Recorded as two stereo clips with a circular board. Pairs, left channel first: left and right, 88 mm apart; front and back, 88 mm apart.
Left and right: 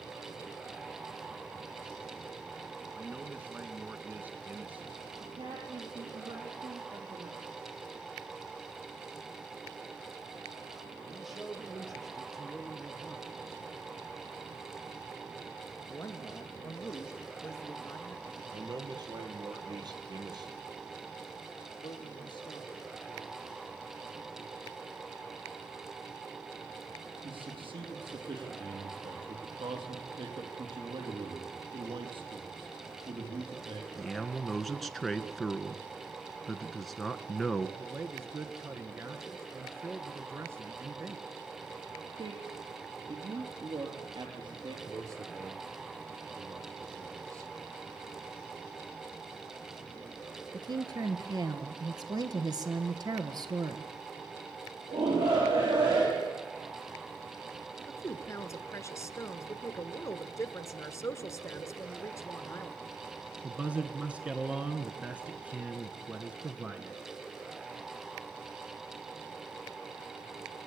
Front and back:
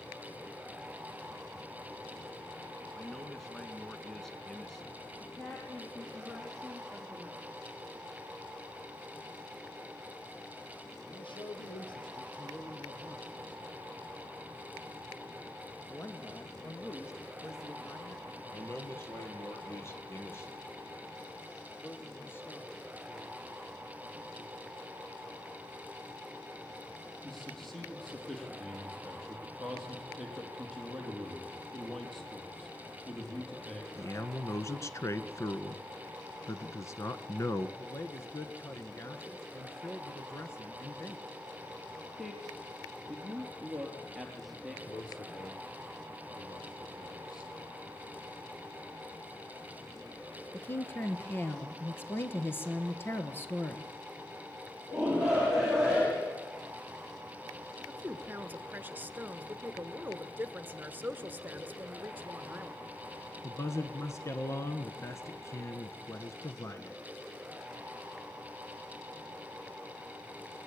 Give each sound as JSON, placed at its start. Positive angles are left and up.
{"t": 3.0, "sound": "a man speaking", "azimuth_deg": -80, "distance_m": 1.3}
{"t": 5.2, "sound": "a woman speaking", "azimuth_deg": -90, "distance_m": 7.0}
{"t": 11.1, "sound": "a man speaking", "azimuth_deg": 0, "distance_m": 4.0}
{"t": 15.9, "sound": "a man speaking", "azimuth_deg": 45, "distance_m": 2.0}
{"t": 18.5, "sound": "a man speaking", "azimuth_deg": -60, "distance_m": 3.5}
{"t": 21.8, "sound": "a man speaking", "azimuth_deg": 65, "distance_m": 4.0}
{"t": 27.2, "sound": "a man speaking", "azimuth_deg": -85, "distance_m": 4.5}
{"t": 34.0, "sound": "a man speaking", "azimuth_deg": 0, "distance_m": 1.2}
{"t": 37.8, "sound": "a man speaking", "azimuth_deg": -45, "distance_m": 2.0}
{"t": 42.2, "sound": "a man speaking", "azimuth_deg": -90, "distance_m": 3.5}
{"t": 44.9, "sound": "a man speaking", "azimuth_deg": -40, "distance_m": 3.5}
{"t": 50.5, "sound": "a woman speaking", "azimuth_deg": -60, "distance_m": 2.0}
{"t": 54.9, "sound": "a shout", "azimuth_deg": -90, "distance_m": 8.0}
{"t": 57.9, "sound": "a woman speaking", "azimuth_deg": 120, "distance_m": 1.3}
{"t": 63.4, "sound": "a man speaking", "azimuth_deg": -25, "distance_m": 1.3}